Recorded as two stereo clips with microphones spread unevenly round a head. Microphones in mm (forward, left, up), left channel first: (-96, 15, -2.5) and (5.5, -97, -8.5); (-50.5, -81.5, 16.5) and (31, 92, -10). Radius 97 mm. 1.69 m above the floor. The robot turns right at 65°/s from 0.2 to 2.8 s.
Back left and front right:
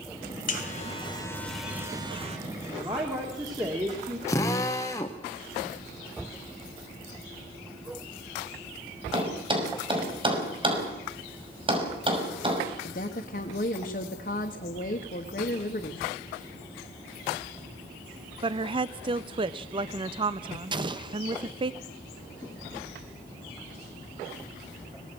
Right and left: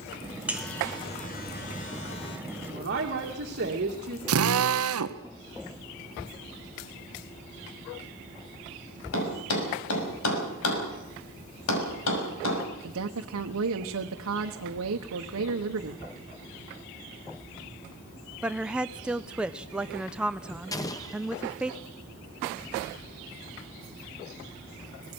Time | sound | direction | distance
0.5 | a buzzer | 150° left | 3 m
2.6 | a woman speaking | 15° left | 2.5 m
4.3 | a drill | 55° left | 1.0 m
9.1 | a thud | 105° right | 6 m
12.8 | a woman speaking | 80° left | 1.3 m
18.4 | a woman speaking | 30° right | 0.5 m
20.7 | an explosion | 75° right | 0.9 m